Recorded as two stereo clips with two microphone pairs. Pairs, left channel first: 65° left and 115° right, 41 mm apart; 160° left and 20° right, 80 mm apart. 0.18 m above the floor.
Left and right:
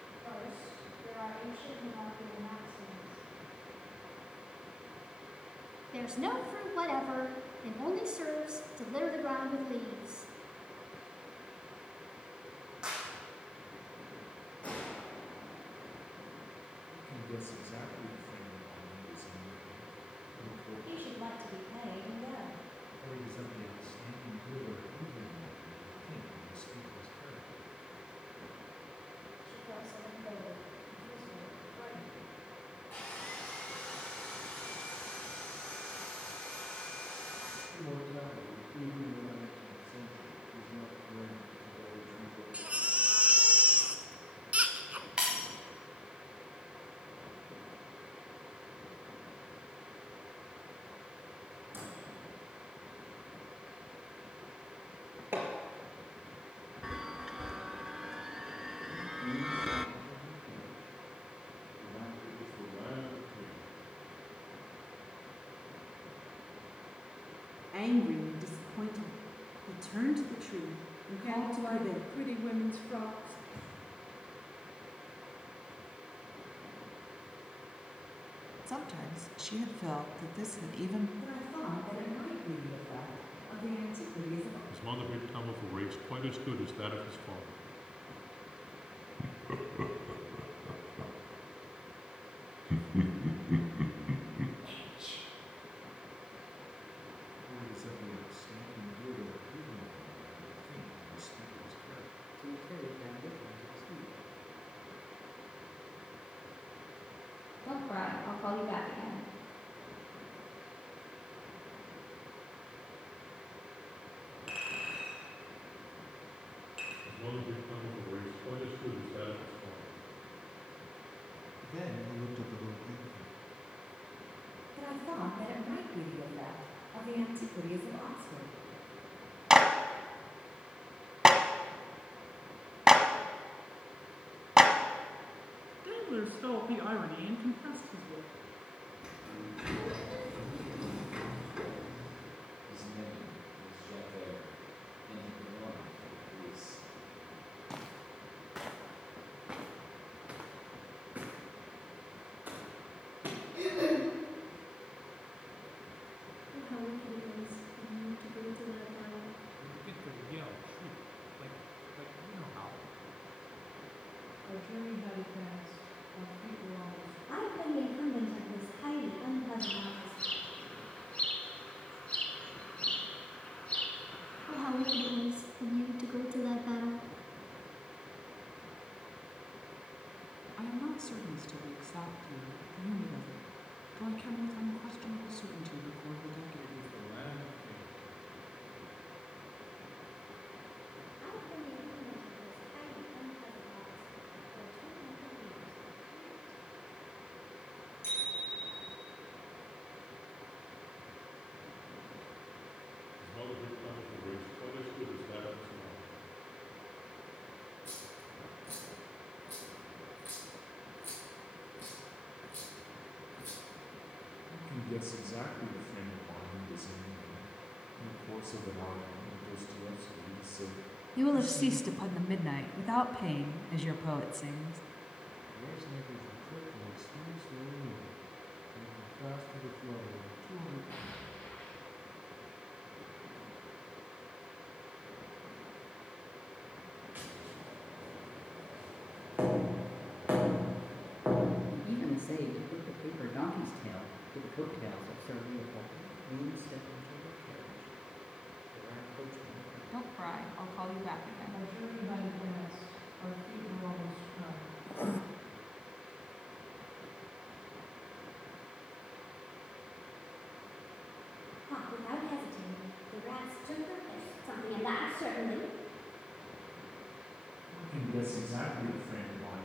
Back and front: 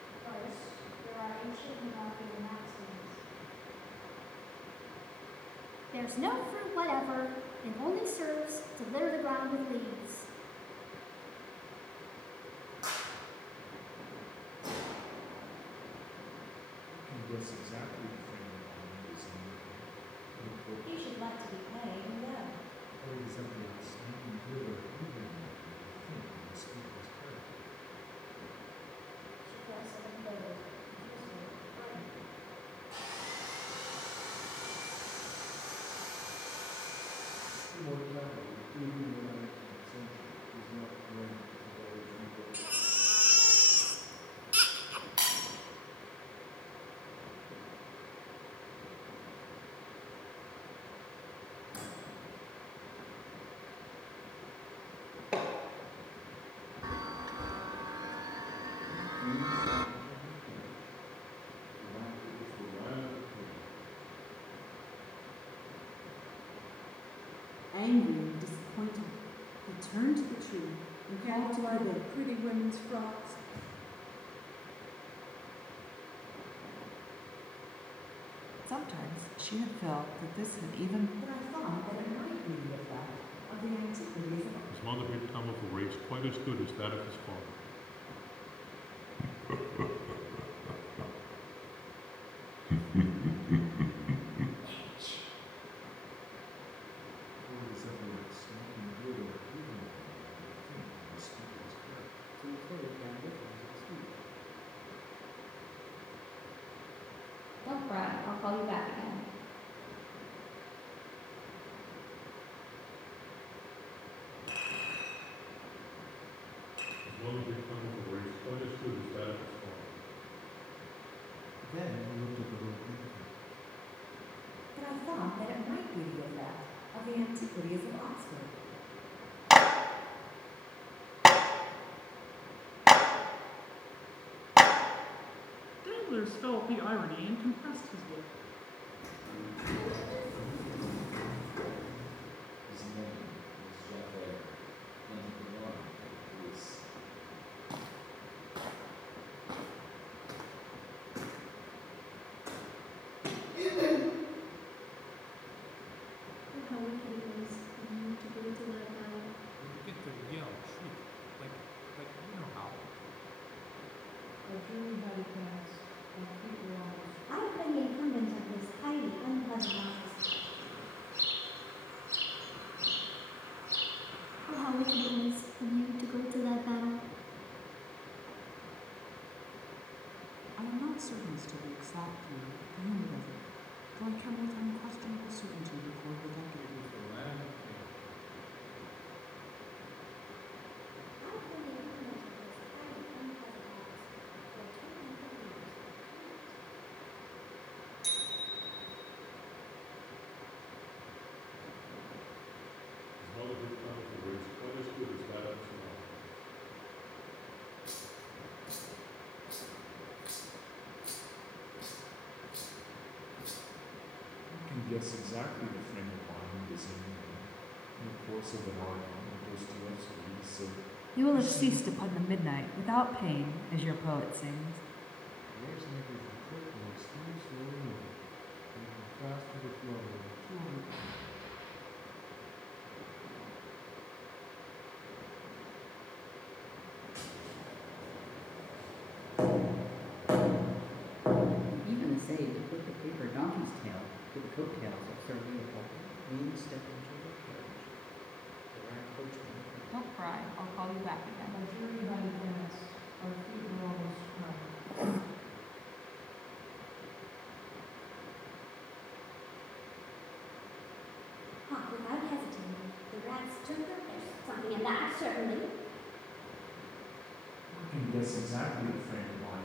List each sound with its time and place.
0.2 s a woman speaking: 60° right, 8 m
5.9 s a woman speaking: 65° right, 1.4 m
12.8 s a clap: 45° right, 7.5 m
14.6 s a gunshot: 10° left, 3.5 m
16.9 s a man speaking: 55° left, 3.5 m
20.9 s a woman speaking: 80° right, 4 m
23.0 s a man speaking: 120° left, 3 m
29.4 s a woman speaking: 10° right, 5 m
32.9 s sawing: 35° left, 6 m
37.7 s a man speaking: 50° left, 7 m
42.5 s a baby crying: 75° right, 0.9 m
45.2 s breaking glass: 45° right, 5 m
51.7 s a microwave: 90° right, 5 m
55.3 s hammering: 95° right, 3.5 m
56.8 s a chime: 40° right, 0.5 m
58.9 s a man speaking: 95° left, 5 m
62.2 s a man speaking: 30° right, 4 m
67.7 s a woman speaking: 170° left, 1.7 m
71.2 s a woman speaking: 35° left, 2.5 m
73.5 s breathing: 50° right, 5 m
78.7 s a woman speaking: 50° right, 1.1 m
81.2 s a woman speaking: 45° left, 6.5 m
84.7 s a man speaking: 160° right, 1.2 m
89.2 s laughter: 80° right, 1.1 m
94.6 s whispering: 45° right, 6 m
97.5 s a man speaking: 35° right, 3 m
102.4 s a man speaking: straight ahead, 3 m
107.7 s a woman speaking: 80° left, 5 m
114.5 s a clink: 40° right, 3.5 m
117.0 s a man speaking: 75° right, 5 m
121.6 s a man speaking: 5° left, 1.8 m
124.8 s a woman speaking: 80° right, 4 m
129.5 s a clap: 95° right, 1.1 m
135.8 s a woman speaking: 130° right, 1.8 m
139.0 s a sliding door: 175° right, 1.8 m
142.7 s a man speaking: 50° right, 4.5 m
147.7 s footsteps: 10° right, 2.0 m; by 153.4 s 80° right, 4.5 m
153.5 s throat clearing: 80° right, 7 m
156.5 s a woman speaking: 85° left, 2 m
159.6 s a man speaking: 105° right, 1.5 m
164.4 s a woman speaking: 15° right, 3.5 m
167.3 s a woman speaking: 90° left, 4.5 m
169.6 s a bird: 20° left, 1.6 m
174.5 s a woman speaking: 70° right, 1.3 m
180.6 s a woman speaking: 5° left, 1.7 m
186.6 s a man speaking: 95° left, 3 m
191.2 s a woman speaking: 10° left, 3.5 m
198.0 s a bicycle bell: 70° left, 6.5 m
203.2 s a man speaking: 25° left, 4.5 m
207.8 s a dropped coin: 85° left, 3.5 m
214.5 s a man speaking: 60° left, 3.5 m
221.2 s a woman speaking: 130° left, 1.0 m
225.5 s a man speaking: 70° right, 1.5 m
230.9 s an explosion: 35° left, 6 m
237.2 s tapping: 70° right, 7 m
241.7 s a man speaking: 45° left, 3 m
245.9 s a man speaking: 120° right, 3 m
249.9 s a woman speaking: straight ahead, 1.1 m
251.5 s a woman speaking: 55° right, 7.5 m
254.9 s writing: 50° left, 1.0 m
261.7 s a woman speaking: 65° left, 7 m
264.1 s a woman speaking: 85° left, 6.5 m
267.7 s a man speaking: 100° right, 7.5 m